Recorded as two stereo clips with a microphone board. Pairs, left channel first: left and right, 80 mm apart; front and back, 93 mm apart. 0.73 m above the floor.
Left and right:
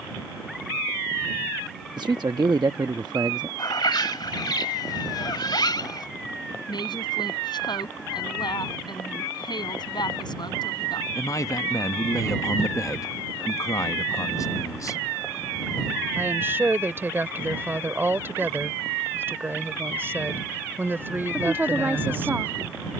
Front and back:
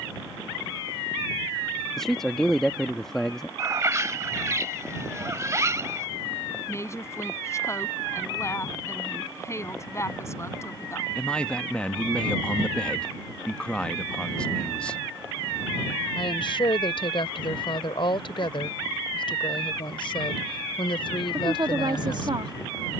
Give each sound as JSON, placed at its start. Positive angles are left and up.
{"t": 2.0, "sound": "a man speaking", "azimuth_deg": -85}
{"t": 3.6, "sound": "a bird", "azimuth_deg": 125}
{"t": 6.7, "sound": "a woman speaking", "azimuth_deg": 60}
{"t": 11.2, "sound": "a man speaking", "azimuth_deg": 75}
{"t": 16.1, "sound": "a woman speaking", "azimuth_deg": -25}
{"t": 21.3, "sound": "a woman speaking", "azimuth_deg": -150}